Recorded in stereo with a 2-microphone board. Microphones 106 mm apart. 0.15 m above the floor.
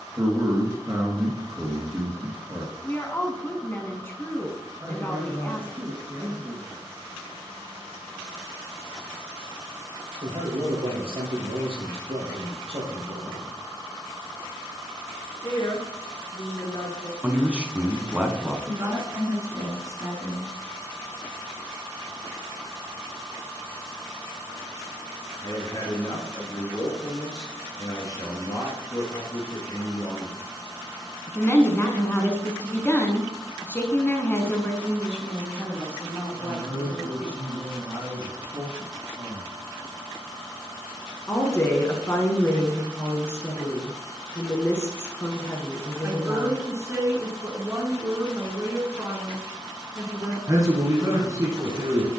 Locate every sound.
0.2 s a man speaking: 25° right (ahead or behind), 2 m
2.8 s a woman speaking: 20° left (ahead or behind), 1.1 m
4.8 s a man speaking: 40° right (ahead or behind), 2 m
10.2 s a man speaking: 60° right (ahead or behind), 2.5 m
15.4 s a woman speaking: 40° left (ahead or behind), 1.4 m
17.2 s a man speaking: 10° right (ahead or behind), 1.1 m
18.7 s a woman speaking: 35° right (ahead or behind), 3 m
25.4 s a man speaking: 45° left (ahead or behind), 2.5 m
31.3 s a woman speaking: 20° left (ahead or behind), 1.2 m
34.8 s a woman speaking: 10° right (ahead or behind), 1.7 m
36.3 s a man speaking: 55° right (ahead or behind), 3 m
41.3 s a woman speaking: 25° left (ahead or behind), 1.6 m
46.0 s a woman speaking: 25° right (ahead or behind), 1.7 m
50.5 s a man speaking: 35° right (ahead or behind), 1.5 m